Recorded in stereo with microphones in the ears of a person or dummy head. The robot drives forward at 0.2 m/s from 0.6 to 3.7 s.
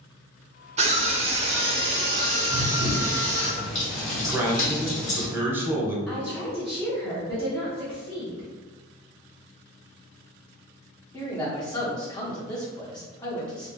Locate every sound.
0.8 s a scream: 30° right (ahead or behind), 0.6 m; by 3.5 s 15° right (ahead or behind), 0.9 m
2.5 s running footsteps: centre (ahead or behind), 1.4 m; by 5.3 s 50° left (ahead or behind), 1.7 m
4.3 s a man speaking: 10° right (ahead or behind), 0.6 m
6.1 s a woman speaking: 10° left (ahead or behind), 0.7 m
11.1 s a man speaking: 20° left (ahead or behind), 0.8 m